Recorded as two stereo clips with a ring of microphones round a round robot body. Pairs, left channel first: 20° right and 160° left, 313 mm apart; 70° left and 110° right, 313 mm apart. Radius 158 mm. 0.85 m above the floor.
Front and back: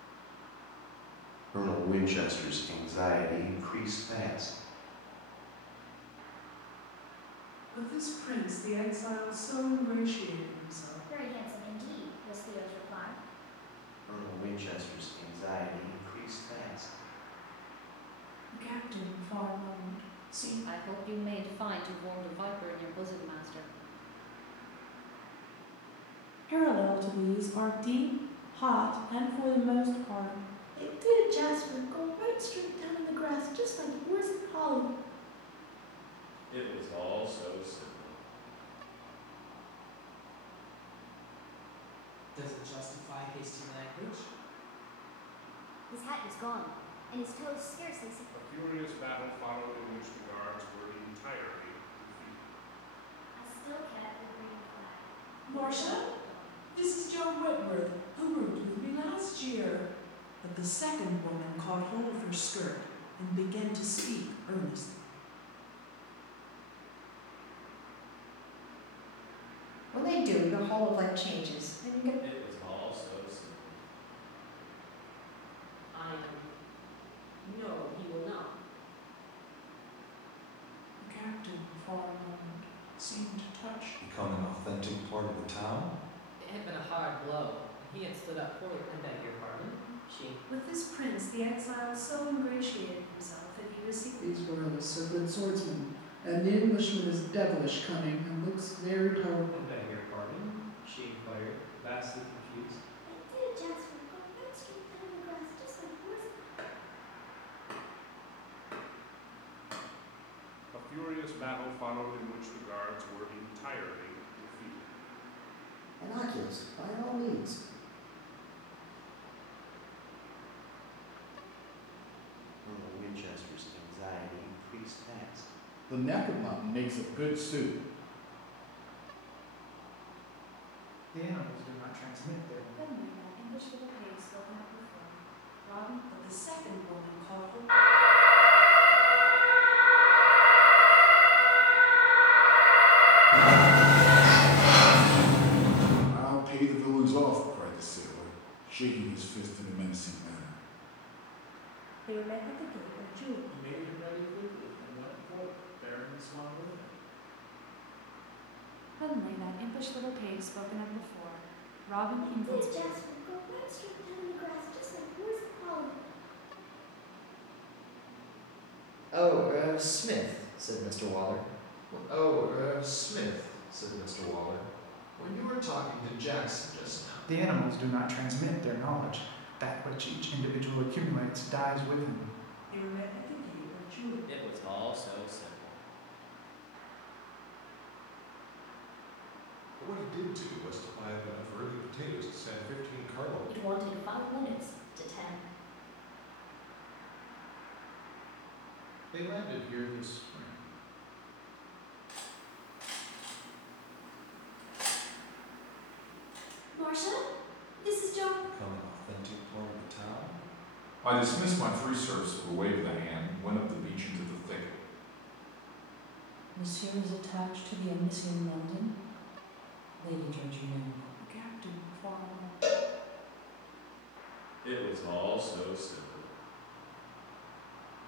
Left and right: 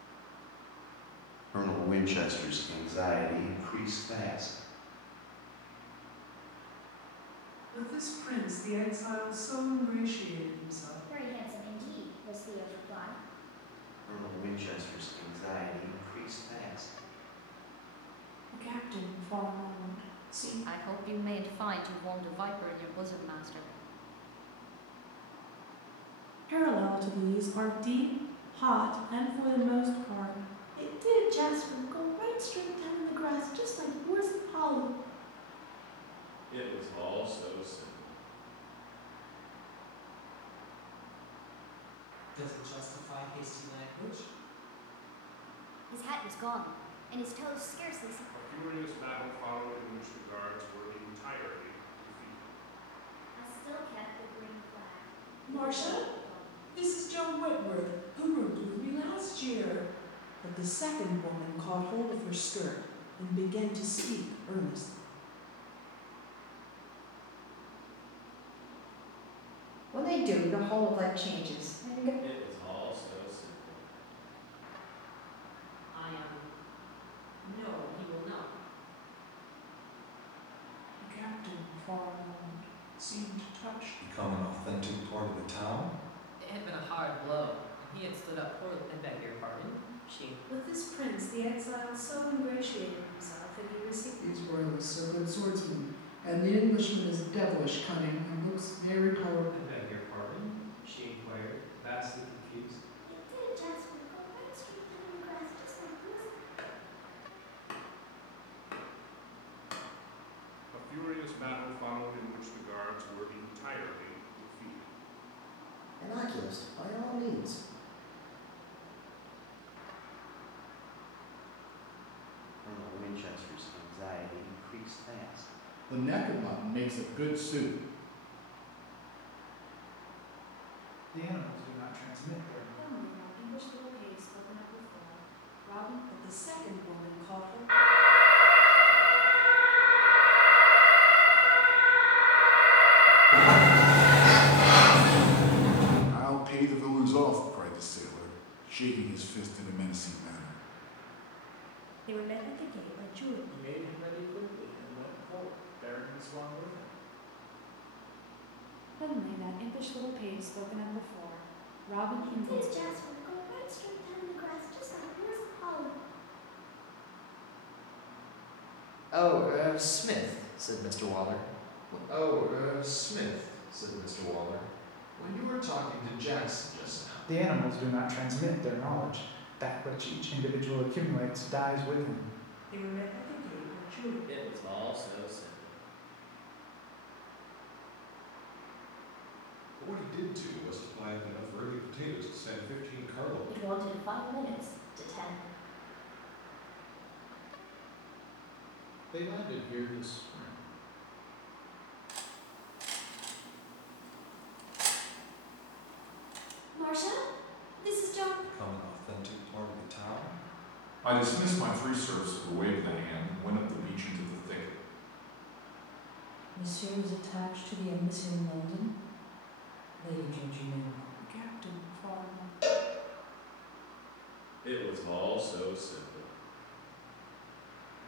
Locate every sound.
1.5 s a man speaking: 85° left, 0.7 m; by 4.5 s 10° right, 2.5 m
7.7 s a woman speaking: 75° right, 2.0 m
11.1 s a woman speaking: 55° right, 0.6 m
14.1 s a man speaking: 25° left, 1.6 m
18.5 s a woman speaking: 100° right, 1.2 m
20.6 s a woman speaking: 135° right, 0.5 m
26.5 s a woman speaking: 85° right, 0.6 m
30.8 s a woman speaking: 145° right, 0.9 m
36.5 s a man speaking: 85° right, 1.1 m
42.4 s a woman speaking: 75° left, 2.0 m
45.9 s a woman speaking: 105° right, 0.6 m
48.3 s a man speaking: 75° right, 1.1 m
53.4 s a woman speaking: 70° right, 1.9 m
55.5 s a woman speaking: 10° left, 1.6 m
60.4 s a woman speaking: 5° right, 0.8 m
64.0 s a snare drum: 50° right, 1.1 m
69.9 s a woman speaking: 25° right, 1.1 m
72.2 s a man speaking: 45° right, 1.4 m
75.9 s a man speaking: 130° right, 1.6 m
81.0 s a woman speaking: 50° right, 1.0 m
84.0 s a man speaking: 105° right, 1.0 m
86.4 s a man speaking: 135° right, 0.6 m
88.9 s a man speaking: 55° left, 0.9 m
90.5 s a woman speaking: straight behind, 0.8 m
94.2 s a woman speaking: 75° left, 1.9 m
99.5 s a man speaking: 135° right, 1.4 m
103.1 s a woman speaking: 135° right, 1.4 m
106.6 s chopping: 75° left, 0.9 m
110.7 s a man speaking: 110° right, 0.6 m
116.0 s a man speaking: 105° left, 1.0 m
122.7 s a man speaking: 170° left, 0.6 m
125.9 s a man speaking: 115° right, 0.6 m
131.1 s a man speaking: 70° left, 1.1 m
132.8 s a woman speaking: 100° left, 0.8 m
136.1 s a woman speaking: 25° right, 1.6 m
137.7 s an alarm: 70° right, 2.0 m
143.3 s a sliding door: 5° right, 1.5 m
146.1 s a man speaking: 45° left, 0.8 m
152.1 s a woman speaking: 125° right, 0.6 m
153.5 s a man speaking: 60° right, 2.0 m
159.0 s a woman speaking: 175° right, 0.6 m
162.2 s a woman speaking: 50° left, 1.8 m
169.1 s a man speaking: 90° left, 0.7 m
172.1 s a man speaking: 50° right, 1.3 m
177.3 s a man speaking: 170° left, 0.7 m
182.7 s a woman speaking: straight ahead, 1.8 m
184.3 s a man speaking: 55° right, 0.6 m
189.8 s a man speaking: 170° right, 1.0 m
193.5 s a woman speaking: 35° right, 1.2 m
199.1 s a man speaking: 135° left, 0.7 m
202.1 s cutlery clinking: 110° right, 0.5 m
206.7 s a woman speaking: 130° right, 1.5 m
208.4 s a man speaking: 100° left, 0.9 m
211.0 s a man speaking: 135° right, 1.1 m
216.6 s a woman speaking: 150° left, 0.7 m
221.2 s a woman speaking: 35° left, 0.7 m
222.6 s a cowbell: 45° left, 1.4 m
224.6 s a man speaking: 15° left, 1.1 m